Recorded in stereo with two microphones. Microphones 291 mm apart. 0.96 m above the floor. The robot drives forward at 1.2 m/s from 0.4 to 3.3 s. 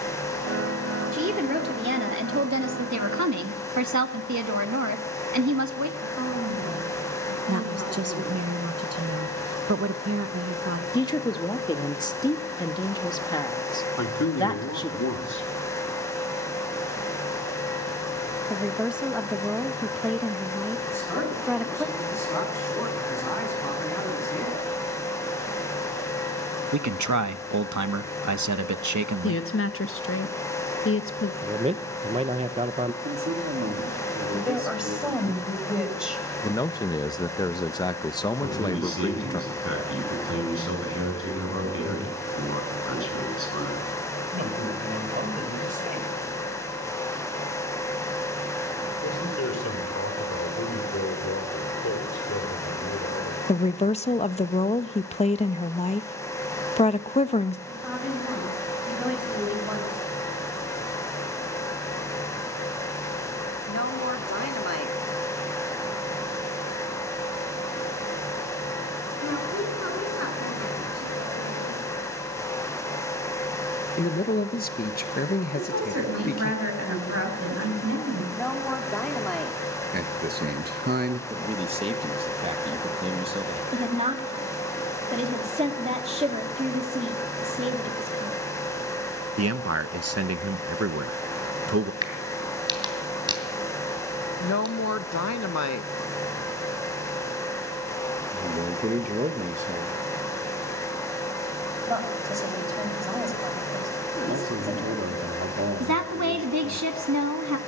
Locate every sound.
1.1 s a woman speaking: 30° right (ahead or behind), 3 m; by 5.9 s 70° right (ahead or behind), 1.5 m
6.0 s a woman speaking: 60° right (ahead or behind), 8 m
7.5 s a woman speaking: 55° right (ahead or behind), 1.0 m
10.9 s a woman speaking: 15° left (ahead or behind), 1.3 m
14.0 s a man speaking: 75° left (ahead or behind), 2.5 m
18.5 s a woman speaking: 5° right (ahead or behind), 1.1 m
20.9 s a man speaking: 10° left (ahead or behind), 8.5 m
26.7 s a man speaking: 75° right (ahead or behind), 0.6 m
29.2 s a woman speaking: 45° left (ahead or behind), 1.1 m
31.4 s a man speaking: 20° right (ahead or behind), 0.5 m
33.0 s a man speaking: 45° right (ahead or behind), 2 m
34.3 s a woman speaking: 5° right (ahead or behind), 4 m
36.4 s a man speaking: 15° left (ahead or behind), 0.6 m
38.4 s a man speaking: 50° right (ahead or behind), 7 m
44.3 s a man speaking: 25° right (ahead or behind), 4.5 m
49.0 s a man speaking: 55° left (ahead or behind), 4.5 m
53.5 s a woman speaking: 20° left (ahead or behind), 0.6 m
57.7 s a woman speaking: 5° right (ahead or behind), 8 m
63.7 s a woman speaking: 55° left (ahead or behind), 2 m
69.2 s a woman speaking: 50° right (ahead or behind), 9.5 m
74.0 s a man speaking: 30° left (ahead or behind), 1.1 m
75.5 s a woman speaking: 55° right (ahead or behind), 7.5 m
78.3 s a woman speaking: centre (ahead or behind), 1.9 m
79.9 s a man speaking: 35° right (ahead or behind), 0.6 m
81.3 s a man speaking: 20° right (ahead or behind), 1.6 m
83.7 s a woman speaking: 20° right (ahead or behind), 2 m
89.4 s a man speaking: 55° right (ahead or behind), 0.6 m
92.0 s a crack: 15° right (ahead or behind), 2.5 m
94.4 s a woman speaking: 65° left (ahead or behind), 0.6 m
98.3 s a man speaking: 25° right (ahead or behind), 1.1 m
101.9 s a woman speaking: 10° right (ahead or behind), 5.5 m
104.3 s a man speaking: 45° right (ahead or behind), 1.6 m
105.8 s a woman speaking: 65° right (ahead or behind), 1.6 m